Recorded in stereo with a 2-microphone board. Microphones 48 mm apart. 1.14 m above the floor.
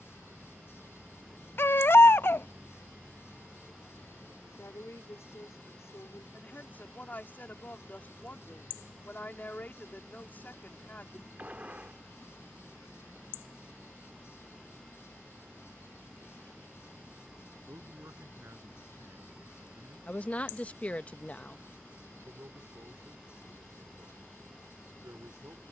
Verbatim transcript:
Shadowy vistas and silver and hence at what I said above dost wonder, when I narrated that no second had been. I was not dispirited now.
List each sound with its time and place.
1.6 s a baby crying: 50° left (ahead or behind)
4.6 s a woman speaking: 80° left
6.3 s a woman speaking: 40° left (ahead or behind)
11.4 s a gunshot: 35° right (ahead or behind)
17.7 s a man speaking: 80° right
20.1 s a woman speaking: 30° left (ahead or behind)
22.2 s a man speaking: 85° right